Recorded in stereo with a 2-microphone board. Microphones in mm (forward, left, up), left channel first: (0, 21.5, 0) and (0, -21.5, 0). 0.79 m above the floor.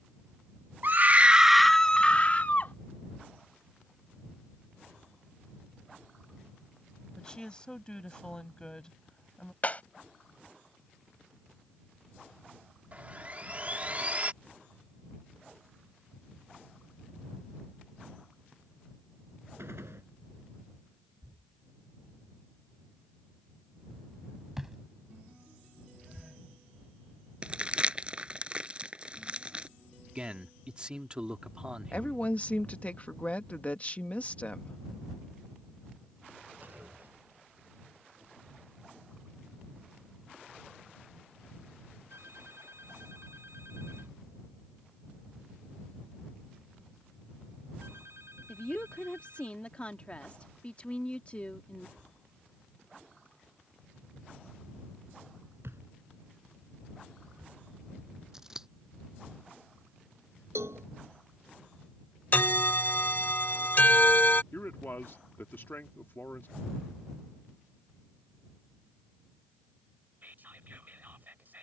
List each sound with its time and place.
0.8 s a scream: 50° right (ahead or behind); by 2.8 s 50° left (ahead or behind)
7.2 s a woman speaking: 20° left (ahead or behind)
9.6 s breaking glass: 35° left (ahead or behind)
12.9 s sawing: 35° right (ahead or behind)
19.6 s a gunshot: 75° right (ahead or behind)
21.2 s a thud: 10° right (ahead or behind)
27.4 s crumpling: 25° right (ahead or behind)
30.1 s a man speaking: 25° right (ahead or behind)
31.9 s a woman speaking: 35° left (ahead or behind)
36.6 s a clunk: 45° right (ahead or behind)
42.1 s a phone ringing: 75° right (ahead or behind)
48.5 s a woman speaking: 30° left (ahead or behind)
52.0 s a thud: 75° right (ahead or behind)
58.3 s scissors: 10° right (ahead or behind)
60.5 s a cowbell: 85° right
62.3 s a bell: 45° left (ahead or behind)
64.5 s a man speaking: 55° left (ahead or behind)
70.2 s whispering: 45° right (ahead or behind)